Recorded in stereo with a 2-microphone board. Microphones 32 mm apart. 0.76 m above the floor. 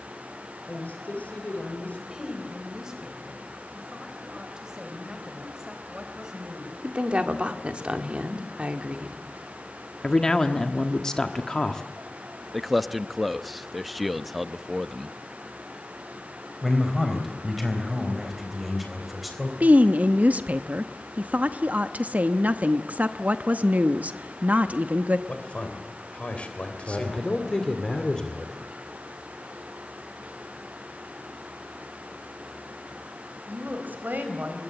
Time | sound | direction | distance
0.7 | a woman speaking | 55° left (ahead or behind) | 3.5 m
2.1 | a woman speaking | 25° right (ahead or behind) | 4 m
6.8 | a woman speaking | 40° right (ahead or behind) | 1.8 m
10.0 | a man speaking | 20° left (ahead or behind) | 1.1 m
12.5 | a man speaking | centre (ahead or behind) | 0.6 m
16.6 | a man speaking | centre (ahead or behind) | 3.5 m
19.6 | a woman speaking | 50° right (ahead or behind) | 0.8 m
25.3 | a man speaking | 40° left (ahead or behind) | 4 m
26.9 | a man speaking | 20° left (ahead or behind) | 2 m
33.5 | a woman speaking | 65° right (ahead or behind) | 4 m